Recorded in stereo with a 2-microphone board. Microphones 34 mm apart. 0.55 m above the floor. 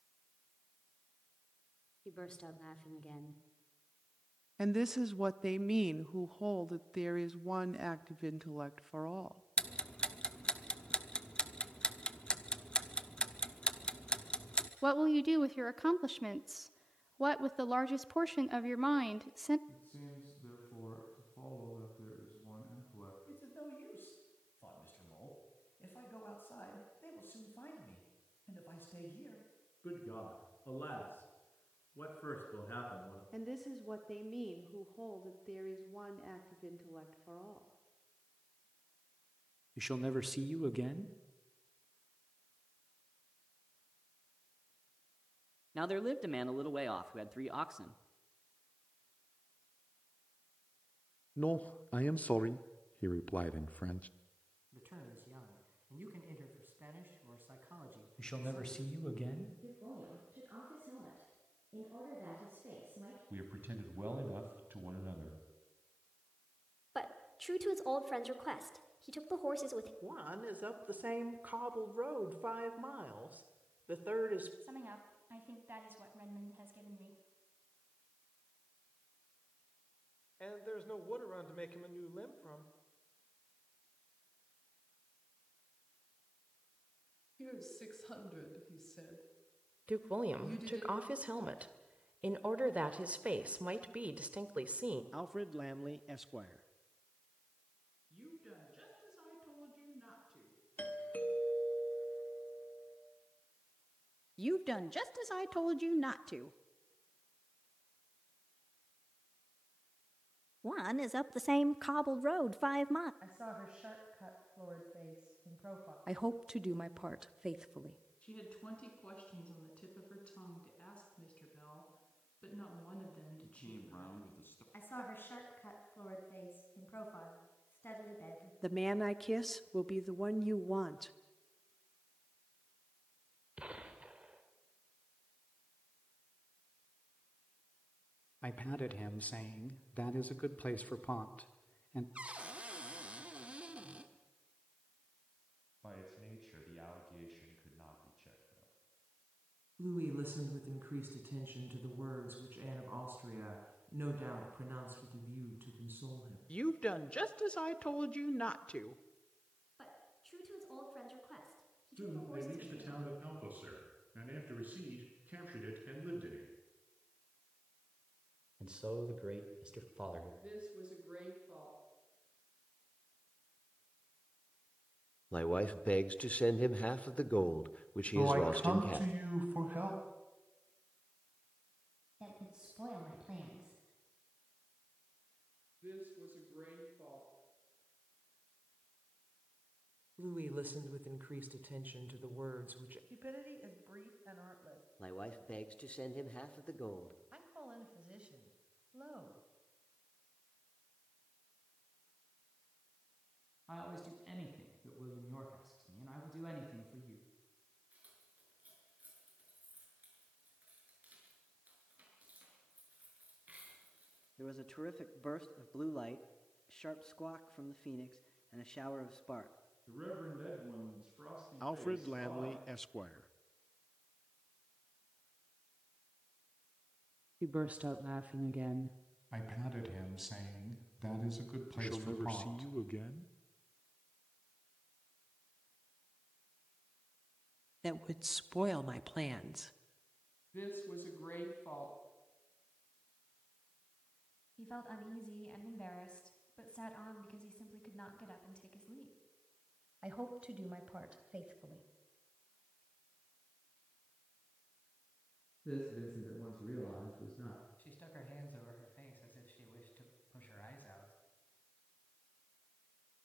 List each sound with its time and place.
2.0 s a woman speaking: 25° left (ahead or behind), 1.7 m
4.6 s a woman speaking: 10° right (ahead or behind), 0.6 m
9.6 s ticking: 25° left (ahead or behind), 1.0 m
14.8 s a woman speaking: 5° right (ahead or behind), 0.8 m
19.7 s a man speaking: 55° left (ahead or behind), 4 m
23.2 s a man speaking: 75° left (ahead or behind), 4.5 m
29.8 s a man speaking: 80° left, 5.5 m
33.3 s a woman speaking: centre (ahead or behind), 1.6 m
39.8 s a man speaking: 5° right (ahead or behind), 1.4 m
45.8 s a man speaking: 15° right (ahead or behind), 0.7 m
51.4 s a man speaking: 45° left (ahead or behind), 0.8 m
54.7 s a man speaking: 70° right (ahead or behind), 4.5 m
58.2 s a man speaking: 20° left (ahead or behind), 3.5 m
59.6 s a woman speaking: 80° right, 7.5 m
63.3 s a man speaking: 70° right (ahead or behind), 4 m
67.0 s a woman speaking: 5° left (ahead or behind), 2 m
70.0 s a woman speaking: 50° right (ahead or behind), 2.5 m
74.6 s a woman speaking: 70° right (ahead or behind), 4.5 m
80.4 s a man speaking: 30° left (ahead or behind), 2.5 m
87.4 s a woman speaking: 10° left (ahead or behind), 4 m
89.9 s a woman speaking: 40° right (ahead or behind), 1.7 m
95.1 s a man speaking: 10° right (ahead or behind), 0.7 m
98.1 s a woman speaking: 15° right (ahead or behind), 8 m
100.8 s a doorbell: 45° left (ahead or behind), 1.9 m
104.4 s a woman speaking: 10° left (ahead or behind), 0.7 m
110.6 s a woman speaking: 5° right (ahead or behind), 0.6 m
113.2 s a woman speaking: 25° right (ahead or behind), 3 m
116.1 s a woman speaking: 20° right (ahead or behind), 0.9 m
118.2 s a woman speaking: 35° left (ahead or behind), 6.5 m
123.4 s a man speaking: 70° left (ahead or behind), 4 m
124.7 s a woman speaking: 75° left (ahead or behind), 5.5 m
128.6 s a woman speaking: 5° left (ahead or behind), 1.1 m
133.6 s a gunshot: 35° right (ahead or behind), 2.0 m
138.4 s a man speaking: 45° left (ahead or behind), 1.6 m
142.2 s a cupboard door: 35° right (ahead or behind), 1.6 m
145.8 s a man speaking: centre (ahead or behind), 3 m
149.8 s a woman speaking: 80° right, 5 m
156.5 s a woman speaking: 30° left (ahead or behind), 1.2 m
159.8 s a woman speaking: 10° left (ahead or behind), 6 m
162.0 s a man speaking: 55° right (ahead or behind), 7.5 m
168.6 s a man speaking: 30° right (ahead or behind), 2.5 m
170.4 s a woman speaking: 35° right (ahead or behind), 9 m
175.3 s a man speaking: 40° left (ahead or behind), 1.2 m
178.2 s a man speaking: 55° right (ahead or behind), 4.5 m
182.2 s a woman speaking: 25° right (ahead or behind), 4 m
185.8 s a woman speaking: 60° right (ahead or behind), 9 m
190.2 s a woman speaking: 55° right (ahead or behind), 2 m
193.1 s a woman speaking: 75° right (ahead or behind), 3.5 m
195.0 s a man speaking: 35° left (ahead or behind), 1.8 m
197.3 s a woman speaking: 35° right (ahead or behind), 3.5 m
203.7 s a man speaking: 5° right (ahead or behind), 4 m
207.9 s keys jangling: 50° right (ahead or behind), 7 m
214.4 s a man speaking: 20° left (ahead or behind), 1.3 m
219.9 s a man speaking: 25° right (ahead or behind), 5.5 m
221.6 s a man speaking: 10° left (ahead or behind), 0.6 m
227.4 s a woman speaking: 40° right (ahead or behind), 0.9 m
229.3 s a man speaking: 5° right (ahead or behind), 4 m
231.8 s a man speaking: 35° left (ahead or behind), 1.1 m
237.8 s a woman speaking: 5° right (ahead or behind), 1.0 m
240.5 s a woman speaking: 65° left (ahead or behind), 5 m
244.6 s a woman speaking: 30° left (ahead or behind), 3 m
250.0 s a woman speaking: 30° right (ahead or behind), 3 m
255.7 s a man speaking: 20° left (ahead or behind), 6.5 m
257.8 s a man speaking: 55° left (ahead or behind), 5 m